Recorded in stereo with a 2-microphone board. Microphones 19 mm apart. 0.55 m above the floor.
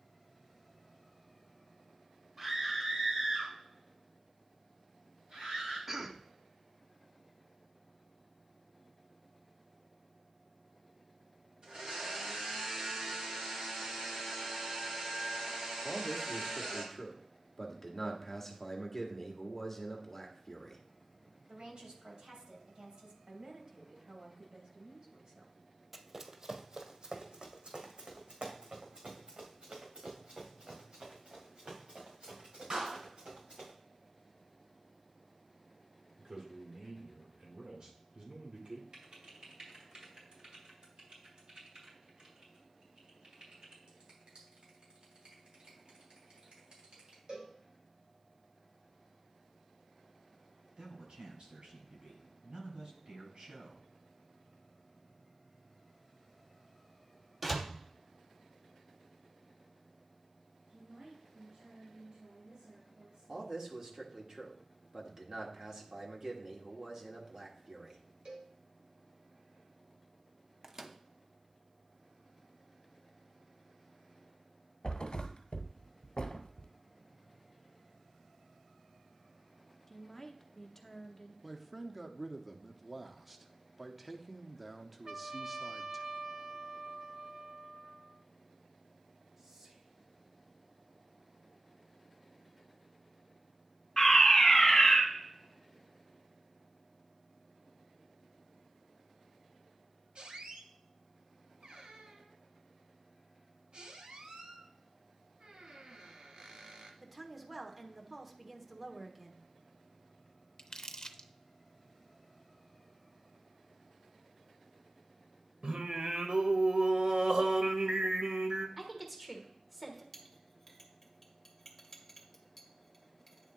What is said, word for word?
All this was strictly true, but it did not pacify McGivney, who was in a black fury. The Rangers protested against his... I meditated how I could best amuse myself. Because we remain here and rest is no indication. Devil a chance there seemed to be. None of us dared show. He might return into a lizard. All this was strictly true, but it did not pacify McGivney, who was in a black fury. He might be turned in. My friend got rid of them at last by taking them down to a seaside town. The tongue as well, and the pulse begins to lower again. I think it's true. Sent it.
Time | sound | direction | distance
2.4 | a scream | 20° right (ahead or behind) | 2.5 m
5.9 | a cough | 20° right (ahead or behind) | 0.7 m
11.6 | a blender | 70° right (ahead or behind) | 3.5 m
15.8 | a man speaking | 15° left (ahead or behind) | 1.3 m
21.5 | a woman speaking | 65° right (ahead or behind) | 3 m
23.3 | a woman speaking | 50° right (ahead or behind) | 2.5 m
25.9 | running footsteps | 15° right (ahead or behind) | 0.9 m
32.7 | a clap | 80° right | 3.5 m
36.2 | a man speaking | 55° right (ahead or behind) | 2.0 m
38.9 | typing on a keyboard | 65° right (ahead or behind) | 4 m
43.9 | a finger snap | 80° right | 3.5 m
47.3 | a cowbell | 70° right (ahead or behind) | 3.5 m
50.8 | a man speaking | 70° right (ahead or behind) | 4 m
57.4 | a door slam | 15° right (ahead or behind) | 1.1 m
60.7 | a woman speaking | 65° right (ahead or behind) | 4 m
63.3 | a man speaking | 40° right (ahead or behind) | 1.6 m
68.2 | a cowbell | 65° right (ahead or behind) | 1.7 m
70.6 | a microwave | 25° right (ahead or behind) | 0.5 m
74.8 | a thud | 60° left (ahead or behind) | 1.2 m
79.9 | a woman speaking | 20° left (ahead or behind) | 0.8 m
81.4 | a man speaking | 10° right (ahead or behind) | 0.6 m
85.0 | a trumpet | 50° right (ahead or behind) | 1.0 m
89.4 | whispering | 35° right (ahead or behind) | 1.2 m
94.0 | a fire alarm | 25° left (ahead or behind) | 2.5 m
100.2 | a squeak | 80° right | 1.1 m
107.0 | a woman speaking | 10° right (ahead or behind) | 1.1 m
110.6 | crumpling | 45° left (ahead or behind) | 0.5 m
115.6 | singing | 70° right (ahead or behind) | 0.8 m
118.8 | a woman speaking | 5° right (ahead or behind) | 1.3 m
120.1 | a clink | 15° left (ahead or behind) | 1.6 m